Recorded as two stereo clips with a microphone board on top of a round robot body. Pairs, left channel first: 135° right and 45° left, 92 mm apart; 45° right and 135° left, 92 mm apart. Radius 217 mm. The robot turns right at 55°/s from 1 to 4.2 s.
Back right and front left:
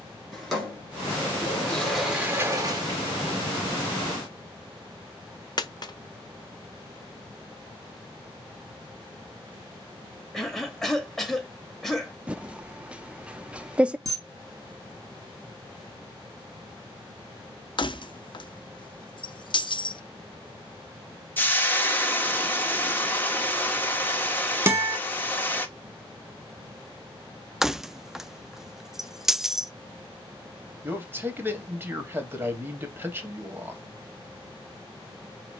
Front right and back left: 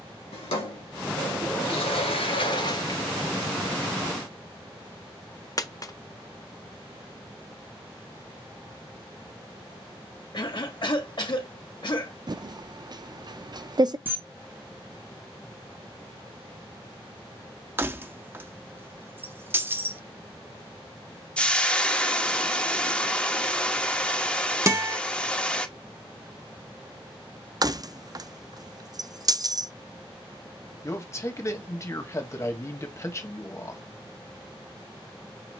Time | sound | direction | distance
0.3 | a drawer | 50° right | 2.5 m
1.7 | a sliding door | 55° right | 1.8 m
5.6 | a dropped coin | 95° right | 0.6 m
10.3 | a cough | 50° right | 1.3 m
12.3 | typing on a keyboard | 120° left | 0.7 m
14.1 | a camera shutter | 75° left | 1.8 m
17.8 | keys jangling | 160° right | 0.7 m
21.4 | frying | 105° right | 1.3 m
24.7 | a guitar | 95° left | 1.7 m
27.6 | keys jangling | 130° left | 0.5 m
30.8 | a man speaking | 10° right | 1.7 m